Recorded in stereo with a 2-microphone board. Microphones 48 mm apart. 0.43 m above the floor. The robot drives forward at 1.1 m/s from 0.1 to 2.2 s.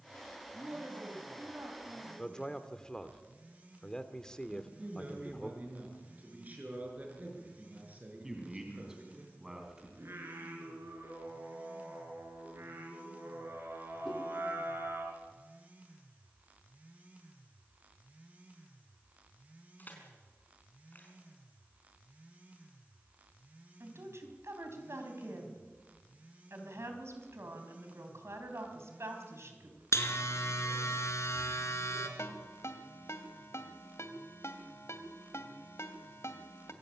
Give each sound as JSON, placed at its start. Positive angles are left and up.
{"t": 0.5, "sound": "a woman speaking", "side_deg": -60, "distance_m": 2.5}
{"t": 2.2, "sound": "a man speaking", "side_deg": 15, "distance_m": 1.3}
{"t": 4.5, "sound": "a man speaking", "side_deg": -35, "distance_m": 6.5}
{"t": 8.2, "sound": "a man speaking", "side_deg": -10, "distance_m": 3.5}
{"t": 10.0, "sound": "singing", "side_deg": -60, "distance_m": 4.0}
{"t": 14.1, "sound": "a whoosh", "side_deg": 5, "distance_m": 8.5}
{"t": 19.8, "sound": "crushing", "side_deg": 35, "distance_m": 4.5}
{"t": 23.8, "sound": "a woman speaking", "side_deg": -65, "distance_m": 3.5}
{"t": 29.9, "sound": "a buzzer", "side_deg": 85, "distance_m": 2.5}
{"t": 32.2, "sound": "a ringtone", "side_deg": 70, "distance_m": 1.9}